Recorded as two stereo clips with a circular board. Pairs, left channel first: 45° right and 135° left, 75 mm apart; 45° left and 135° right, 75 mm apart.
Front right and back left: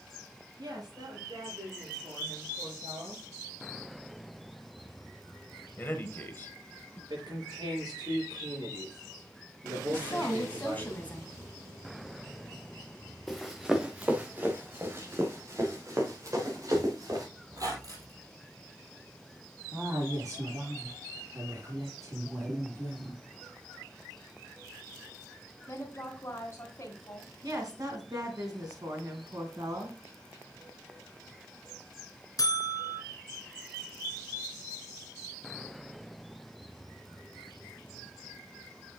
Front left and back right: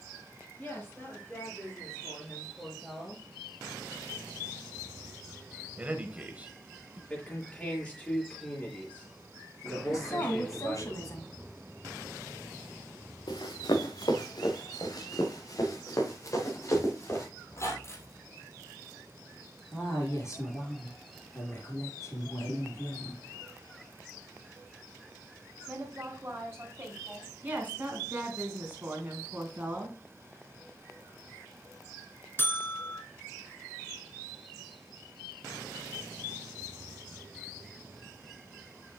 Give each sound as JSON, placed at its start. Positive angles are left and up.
{"t": 0.6, "sound": "a woman speaking", "azimuth_deg": 120, "distance_m": 5.5}
{"t": 5.8, "sound": "a man speaking", "azimuth_deg": -80, "distance_m": 1.3}
{"t": 7.1, "sound": "a man speaking", "azimuth_deg": 115, "distance_m": 5.0}
{"t": 9.8, "sound": "a woman speaking", "azimuth_deg": 20, "distance_m": 1.7}
{"t": 13.3, "sound": "running footsteps", "azimuth_deg": 40, "distance_m": 1.6}
{"t": 17.5, "sound": "a squeak", "azimuth_deg": 95, "distance_m": 3.0}
{"t": 19.7, "sound": "a woman speaking", "azimuth_deg": 95, "distance_m": 4.5}
{"t": 25.7, "sound": "a woman speaking", "azimuth_deg": -80, "distance_m": 1.8}
{"t": 27.4, "sound": "a woman speaking", "azimuth_deg": 160, "distance_m": 3.0}
{"t": 32.4, "sound": "a buzzer", "azimuth_deg": -10, "distance_m": 1.6}